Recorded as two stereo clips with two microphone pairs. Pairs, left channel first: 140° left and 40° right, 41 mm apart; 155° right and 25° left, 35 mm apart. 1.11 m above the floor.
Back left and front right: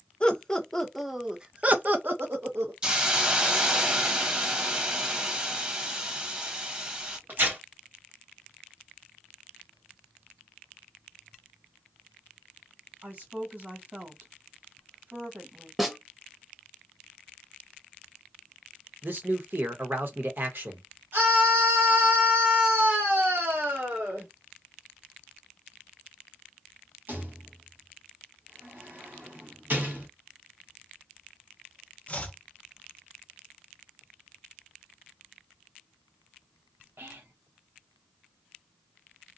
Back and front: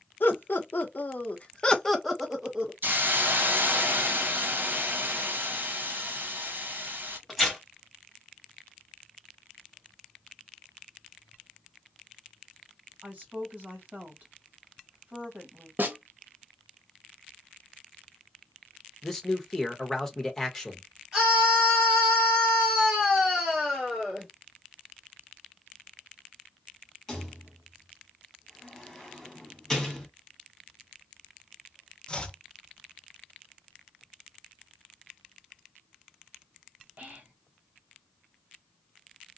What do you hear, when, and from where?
0.2 s laughter: 150° right, 1.0 m; by 2.7 s 45° right, 0.8 m
2.8 s a hiss: 30° left, 0.8 m
7.3 s tearing paper: 65° right, 1.3 m
13.0 s a woman speaking: 10° right, 1.5 m
15.8 s a snare drum: 50° left, 0.6 m
19.0 s a man speaking: 75° right, 0.9 m
21.1 s a scream: 40° right, 1.4 m
27.1 s a rattle: 75° right, 1.2 m
32.1 s chopping: 170° left, 0.6 m
37.0 s whispering: 15° right, 0.7 m